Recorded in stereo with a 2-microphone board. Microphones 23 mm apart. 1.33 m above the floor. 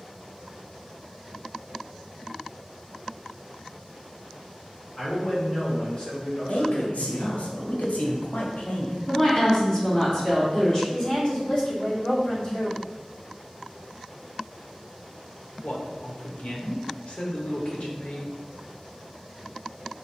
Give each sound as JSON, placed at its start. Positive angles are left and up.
{"t": 5.0, "sound": "a man speaking", "side_deg": 20, "distance_m": 1.9}
{"t": 6.5, "sound": "a man speaking", "side_deg": 80, "distance_m": 0.9}
{"t": 9.1, "sound": "a woman speaking", "side_deg": 20, "distance_m": 1.7}
{"t": 10.9, "sound": "a woman speaking", "side_deg": 35, "distance_m": 1.8}
{"t": 15.6, "sound": "a man speaking", "side_deg": 60, "distance_m": 0.8}